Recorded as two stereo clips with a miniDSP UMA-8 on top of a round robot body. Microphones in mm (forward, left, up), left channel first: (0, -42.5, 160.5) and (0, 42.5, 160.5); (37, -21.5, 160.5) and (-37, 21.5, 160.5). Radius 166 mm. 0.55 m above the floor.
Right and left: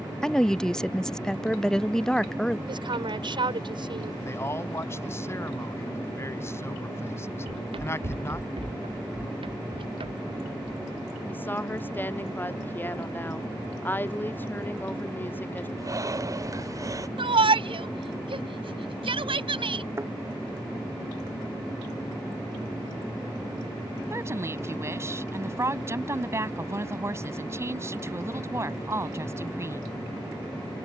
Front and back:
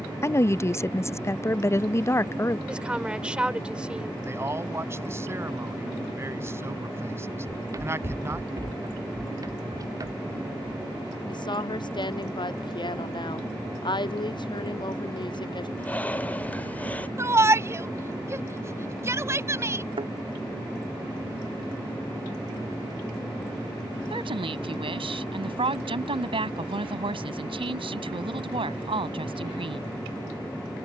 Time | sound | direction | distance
0.2 | a woman speaking | 15° right | ?
2.7 | a woman speaking | 70° left | ?
4.2 | a man speaking | 150° right | ?
7.5 | running footsteps | 95° left | ?
11.3 | a woman speaking | 25° right | ?
15.8 | breathing | 40° left | ?
17.2 | a shout | 90° left | ?
20.0 | a thud | 150° left | ?
24.1 | a woman speaking | 150° left | ?